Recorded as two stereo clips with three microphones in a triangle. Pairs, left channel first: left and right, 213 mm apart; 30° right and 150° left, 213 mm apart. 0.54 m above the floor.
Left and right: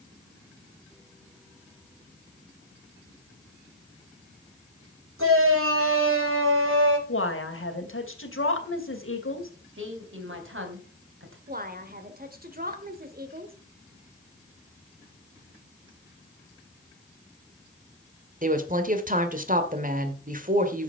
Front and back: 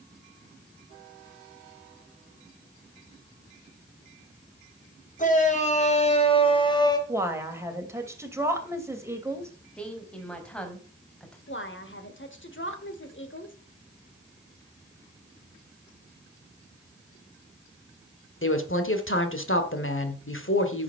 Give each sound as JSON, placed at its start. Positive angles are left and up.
{"t": 5.2, "sound": "a shout", "azimuth_deg": -85, "distance_m": 4.0}
{"t": 7.1, "sound": "a woman speaking", "azimuth_deg": 75, "distance_m": 2.5}
{"t": 9.8, "sound": "a woman speaking", "azimuth_deg": -115, "distance_m": 3.0}
{"t": 11.5, "sound": "a woman speaking", "azimuth_deg": -45, "distance_m": 2.0}
{"t": 18.4, "sound": "a woman speaking", "azimuth_deg": -40, "distance_m": 1.9}